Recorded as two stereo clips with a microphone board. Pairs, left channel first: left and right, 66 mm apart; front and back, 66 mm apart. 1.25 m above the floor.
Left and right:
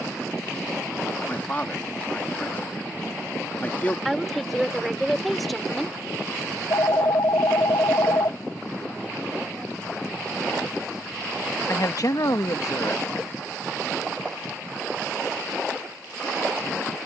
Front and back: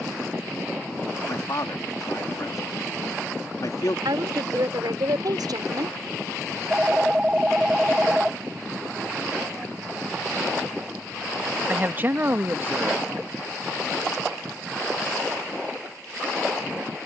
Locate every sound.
1.3 s a man speaking: 25° left
4.0 s a woman speaking: straight behind
6.5 s a phone ringing: 105° left
11.7 s a man speaking: 120° left